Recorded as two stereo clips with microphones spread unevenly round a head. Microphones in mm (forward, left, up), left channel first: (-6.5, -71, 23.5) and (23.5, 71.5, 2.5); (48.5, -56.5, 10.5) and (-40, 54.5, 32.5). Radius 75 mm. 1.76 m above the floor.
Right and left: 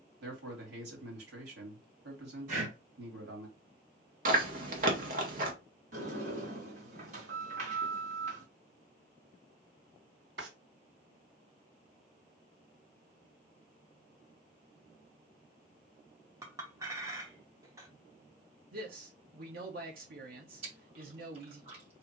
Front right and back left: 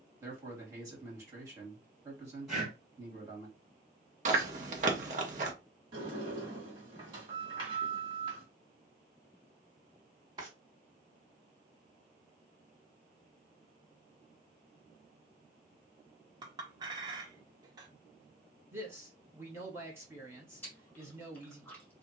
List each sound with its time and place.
0.2 s a man speaking: 60° left, 2.5 m
2.5 s breathing: 45° left, 2.5 m
4.2 s chewing: 110° left, 1.2 m
5.9 s a sliding door: 105° left, 2 m
10.4 s a drawer: 70° left, 3 m
16.4 s a clink: 145° left, 0.9 m
18.7 s a man speaking: 55° left, 1.2 m
20.6 s chewing: 30° left, 2 m